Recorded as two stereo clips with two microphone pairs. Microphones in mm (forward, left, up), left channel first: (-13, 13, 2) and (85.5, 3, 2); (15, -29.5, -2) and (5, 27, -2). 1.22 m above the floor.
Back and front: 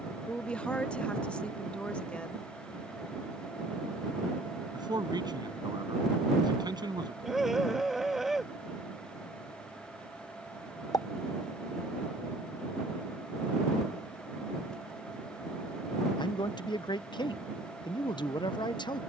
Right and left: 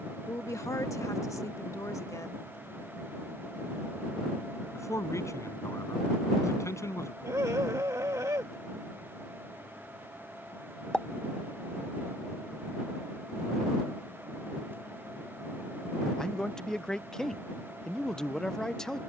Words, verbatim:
It will be hard to have to sleep indoors again. Before reaching them, however, his attention was I'm going to be a great king, and you will do whatever I tell you.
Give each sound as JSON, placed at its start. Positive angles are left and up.
{"t": 0.3, "sound": "a woman speaking", "azimuth_deg": -105}
{"t": 4.7, "sound": "a man speaking", "azimuth_deg": -50}
{"t": 7.2, "sound": "a scream", "azimuth_deg": 80}
{"t": 10.9, "sound": "a pop", "azimuth_deg": -150}
{"t": 16.2, "sound": "a man speaking", "azimuth_deg": -160}